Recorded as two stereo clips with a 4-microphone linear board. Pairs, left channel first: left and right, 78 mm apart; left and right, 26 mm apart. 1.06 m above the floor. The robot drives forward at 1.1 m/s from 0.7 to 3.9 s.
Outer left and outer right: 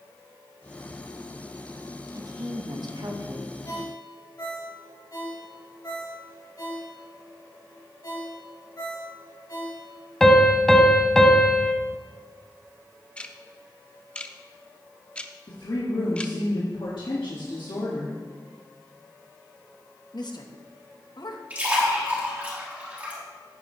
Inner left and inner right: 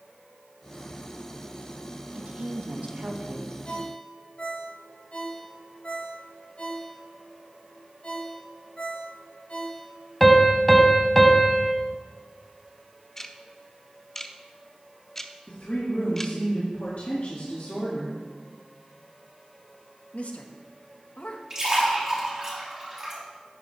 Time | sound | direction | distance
2.1 | a woman speaking | 55° right (ahead or behind) | 1.2 m
3.6 | a ringtone | 45° left (ahead or behind) | 3 m
10.2 | a piano | 5° left (ahead or behind) | 1.0 m
13.2 | ticking | 15° left (ahead or behind) | 0.6 m
15.5 | a woman speaking | 70° left (ahead or behind) | 1.9 m
20.1 | a woman speaking | 65° left (ahead or behind) | 1.2 m
21.5 | a splash | 20° right (ahead or behind) | 5 m